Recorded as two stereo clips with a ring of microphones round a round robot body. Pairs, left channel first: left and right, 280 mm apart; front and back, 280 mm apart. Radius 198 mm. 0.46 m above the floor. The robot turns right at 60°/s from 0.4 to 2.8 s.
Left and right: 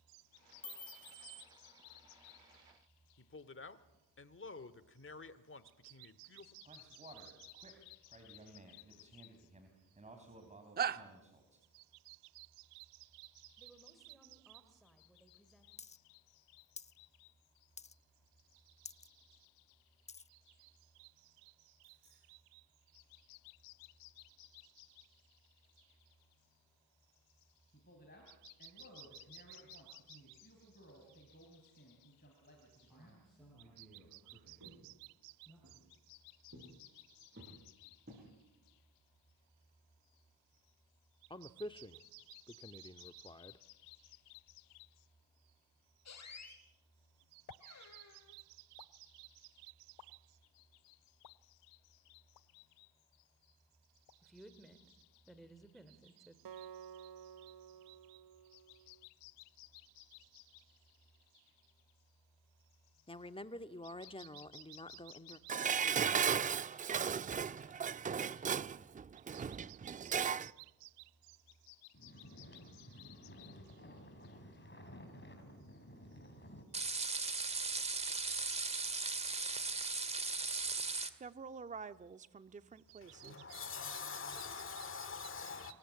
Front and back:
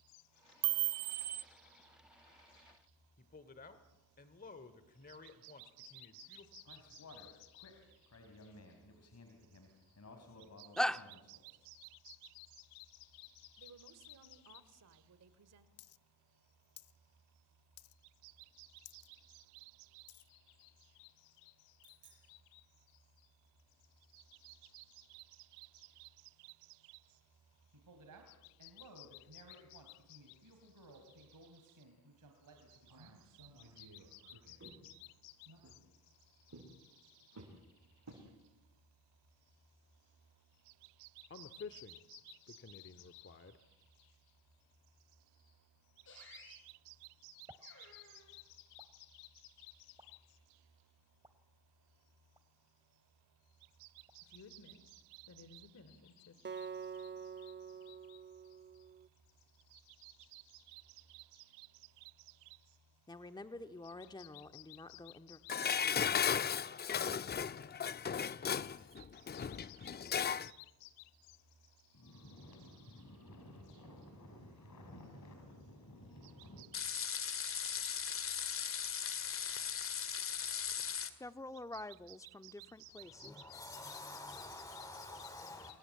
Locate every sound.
0.6 s a chime: 165° left, 1.2 m; by 1.4 s 150° right, 1.2 m
3.2 s a man speaking: 60° left, 1.4 m
6.7 s a man speaking: 25° right, 4 m
10.8 s a shout: 85° right, 0.9 m
13.6 s a woman speaking: straight behind, 1.9 m
15.8 s a dropped coin: 25° left, 0.5 m
21.8 s a bicycle bell: 165° right, 9 m
27.7 s a man speaking: 155° left, 2.5 m
32.9 s a man speaking: straight behind, 8.5 m
34.6 s footsteps: 135° right, 8.5 m; by 38.2 s 160° right, 9.5 m
41.3 s a man speaking: 25° left, 0.9 m
46.0 s a squeak: 65° left, 3.5 m
47.5 s a pop: 100° left, 0.7 m
54.2 s a woman speaking: straight ahead, 1.9 m
56.5 s a guitar: 125° right, 0.7 m
63.1 s a woman speaking: 55° left, 0.8 m
65.5 s dishes clattering: 40° right, 0.5 m
71.9 s snoring: 40° left, 4 m
76.7 s frying: 25° right, 2 m
81.2 s a woman speaking: 65° right, 0.7 m
83.0 s a sliding door: 75° left, 1.7 m